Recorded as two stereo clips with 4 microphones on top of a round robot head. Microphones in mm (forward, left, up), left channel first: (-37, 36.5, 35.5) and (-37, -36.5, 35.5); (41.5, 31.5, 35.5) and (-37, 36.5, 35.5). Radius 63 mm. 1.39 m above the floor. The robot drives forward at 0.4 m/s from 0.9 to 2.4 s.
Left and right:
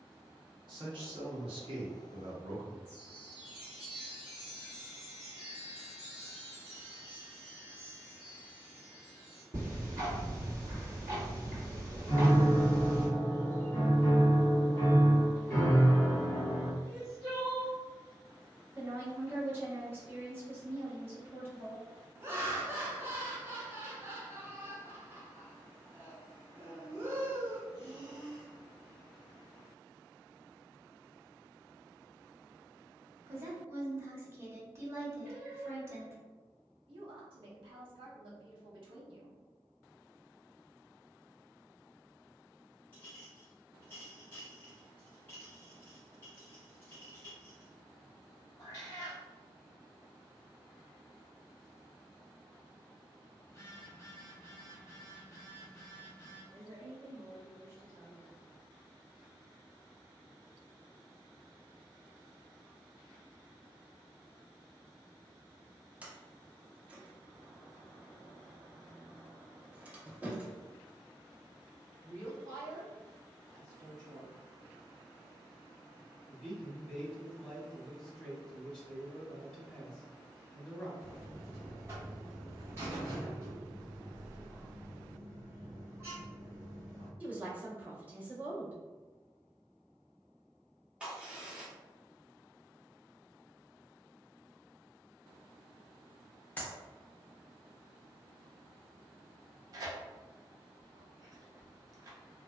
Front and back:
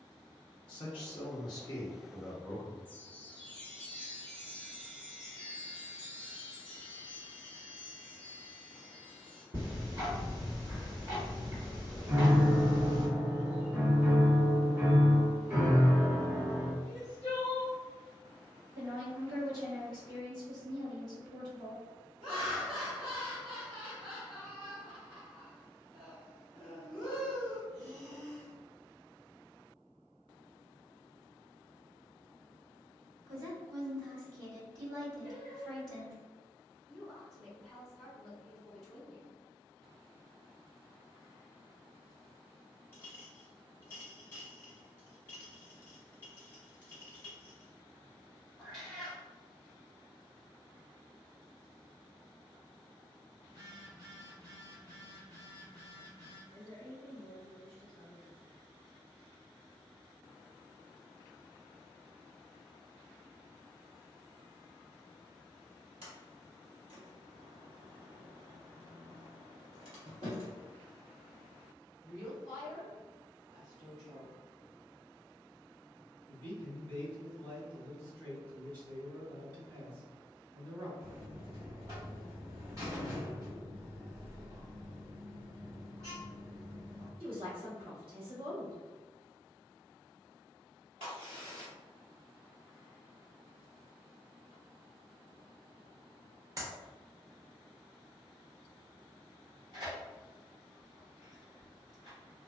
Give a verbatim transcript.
Such seldom escape without broken. The gnawing hunger which I now experienced was nearly insupportable. Cosette was intoxicated, delighted, frightened. You ought to make Palace Garden look beautiful between you. Is there anything more you wish to tell me? Real fire? That's no joke. The beacon bade them light the little strait through which they were about to pass, and the rock. She was like some prophetess of old.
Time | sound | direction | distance
0.7 | a man speaking | 45° right | 0.8 m
2.9 | a chime | 40° right | 0.8 m
9.5 | ticking | 125° right | 2.0 m
12.1 | a piano | 135° left | 1.0 m
16.8 | crying | 125° right | 1.2 m
18.8 | a woman speaking | 150° right | 1.5 m
22.2 | laughter | 145° right | 1.1 m
27.7 | breathing | 165° right | 1.3 m
33.3 | a woman speaking | 145° right | 1.2 m
35.2 | singing | 130° right | 1.5 m
36.9 | a woman speaking | 90° right | 0.9 m
42.9 | a clink | 35° left | 0.6 m
48.6 | a cat meowing | 75° left | 0.6 m
53.5 | a phone buzzing | 140° left | 0.8 m
56.5 | a woman speaking | 125° right | 0.6 m
66.0 | a sliding door | 160° right | 0.8 m
72.0 | a woman speaking | 130° right | 1.5 m
76.3 | a man speaking | straight behind | 1.6 m
81.0 | a buzzer | 130° right | 0.8 m
87.2 | a woman speaking | 160° right | 1.2 m
91.0 | a crack | 165° right | 1.1 m
96.6 | a clap | 150° left | 0.5 m
99.7 | tearing paper | 130° right | 0.6 m